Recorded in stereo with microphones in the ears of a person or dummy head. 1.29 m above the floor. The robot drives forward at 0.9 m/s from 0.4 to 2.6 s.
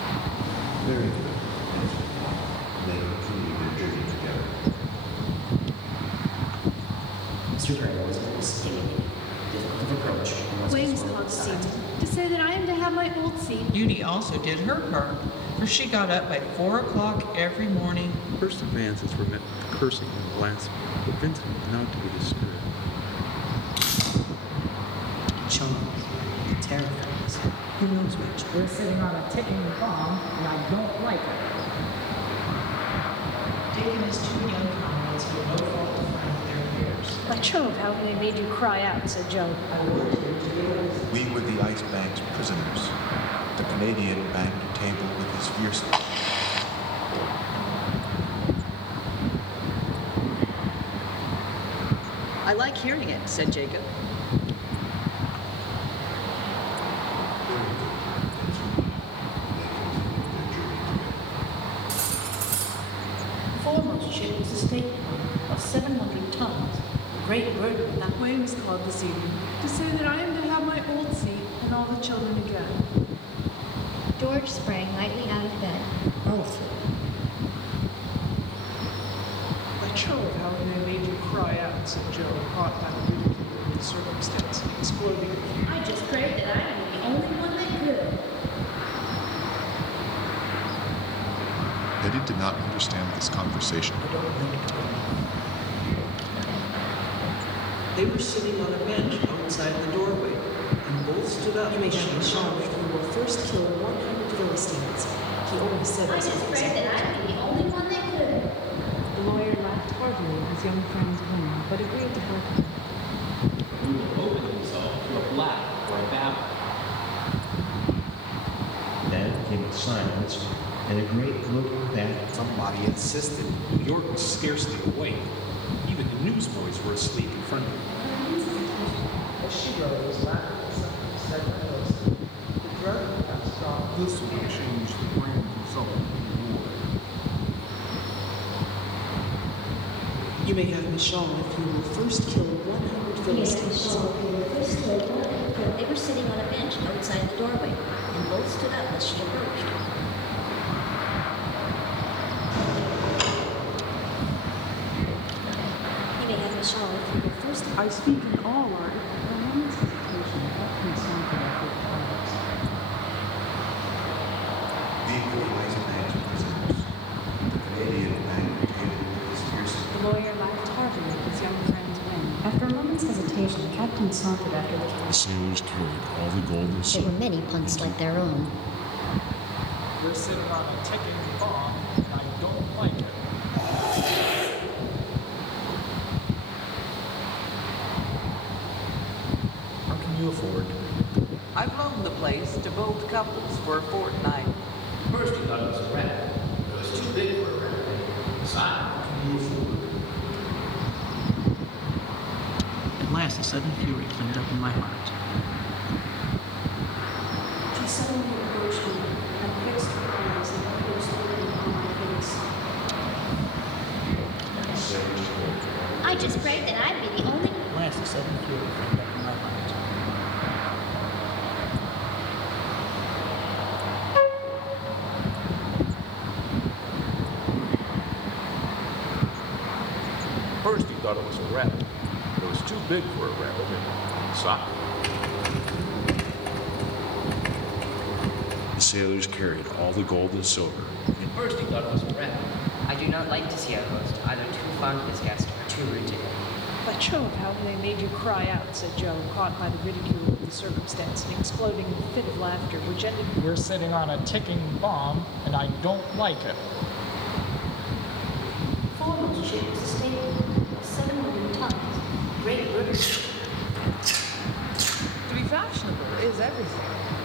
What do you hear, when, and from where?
0.8 s a man speaking: 35° left (ahead or behind), 1.2 m; by 4.6 s 15° left (ahead or behind), 2.5 m
7.5 s a man speaking: 20° right (ahead or behind), 3.5 m
10.7 s a woman speaking: 75° left (ahead or behind), 1.3 m
13.7 s a woman speaking: 50° left (ahead or behind), 1.5 m
18.4 s a man speaking: 55° left (ahead or behind), 0.5 m
23.8 s a pop: 60° left (ahead or behind), 6.5 m
25.4 s a man speaking: 50° left (ahead or behind), 1.4 m
28.5 s a man speaking: 50° right (ahead or behind), 1.2 m
33.7 s a woman speaking: 60° left (ahead or behind), 6.5 m
37.3 s a woman speaking: 20° left (ahead or behind), 1.0 m
39.7 s a woman speaking: 25° left (ahead or behind), 4 m
41.1 s a man speaking: 25° right (ahead or behind), 1.2 m
45.9 s a crack: 5° left (ahead or behind), 0.7 m
52.5 s a woman speaking: 60° left (ahead or behind), 0.7 m
57.5 s a man speaking: 70° left (ahead or behind), 4.5 m
61.9 s cutlery clinking: 10° right (ahead or behind), 3.5 m
63.5 s a woman speaking: 10° right (ahead or behind), 3 m
68.2 s a woman speaking: 60° left (ahead or behind), 1.4 m
74.2 s a woman speaking: 50° left (ahead or behind), 1.2 m
76.2 s a man speaking: 50° right (ahead or behind), 1.5 m
79.8 s a woman speaking: 85° left, 2.0 m
85.7 s a woman speaking: 40° right (ahead or behind), 3 m
92.0 s a man speaking: centre (ahead or behind), 0.5 m
94.0 s a man speaking: 10° left (ahead or behind), 2 m
98.0 s a woman speaking: 5° left (ahead or behind), 3.5 m
101.7 s a woman speaking: 20° left (ahead or behind), 3 m
106.1 s a woman speaking: 60° left (ahead or behind), 5 m
109.2 s a woman speaking: 55° left (ahead or behind), 0.8 m
113.7 s a man speaking: 35° right (ahead or behind), 1.4 m
119.1 s a man speaking: 50° left (ahead or behind), 1.8 m
122.3 s a man speaking: 20° left (ahead or behind), 2 m
123.7 s a man speaking: 35° left (ahead or behind), 1.7 m
127.9 s a woman speaking: 20° right (ahead or behind), 7.5 m
129.4 s a woman speaking: 70° left (ahead or behind), 2.5 m
133.9 s a man speaking: 35° right (ahead or behind), 1.5 m
140.4 s a woman speaking: 75° left (ahead or behind), 2.5 m
143.3 s a woman speaking: 45° left (ahead or behind), 5.5 m
145.8 s a woman speaking: 55° left (ahead or behind), 1.9 m
152.5 s a bell: 75° left (ahead or behind), 5.5 m
156.2 s a woman speaking: 30° left (ahead or behind), 1.6 m
157.8 s a woman speaking: 70° left (ahead or behind), 0.6 m
159.1 s a woman speaking: 35° left (ahead or behind), 0.8 m
165.0 s a man speaking: 20° right (ahead or behind), 4.5 m
169.9 s a woman speaking: 30° left (ahead or behind), 1.5 m
172.4 s a woman speaking: 15° right (ahead or behind), 1.7 m
175.1 s a man speaking: 30° right (ahead or behind), 0.5 m
176.9 s a woman speaking: 45° left (ahead or behind), 0.8 m
180.0 s a man speaking: 75° left (ahead or behind), 1.6 m
183.5 s a zipper: 75° left (ahead or behind), 3 m
189.9 s a man speaking: 10° right (ahead or behind), 1.4 m
191.6 s a woman speaking: 15° left (ahead or behind), 1.2 m
195.1 s a man speaking: 20° left (ahead or behind), 7 m
198.9 s a man speaking: 20° right (ahead or behind), 5 m
203.0 s a man speaking: 10° left (ahead or behind), 0.7 m
207.7 s a woman speaking: 30° left (ahead or behind), 3 m
214.7 s a man speaking: 70° left (ahead or behind), 4 m
216.0 s a woman speaking: 70° left (ahead or behind), 1.8 m
217.6 s a man speaking: 30° right (ahead or behind), 0.8 m
224.2 s a flute: 35° left (ahead or behind), 0.8 m
230.6 s a man speaking: 20° right (ahead or behind), 0.7 m
234.7 s typing on a keyboard: 5° left (ahead or behind), 0.9 m
238.8 s a man speaking: 65° left (ahead or behind), 0.5 m
241.4 s a man speaking: 65° left (ahead or behind), 5.5 m
242.9 s a man speaking: 75° left (ahead or behind), 2.5 m
246.9 s a woman speaking: 25° left (ahead or behind), 0.9 m
253.4 s a man speaking: 25° left (ahead or behind), 0.8 m
258.9 s a woman speaking: 5° left (ahead or behind), 5.5 m
262.9 s chewing: 15° right (ahead or behind), 1.8 m
265.3 s a woman speaking: 55° right (ahead or behind), 0.6 m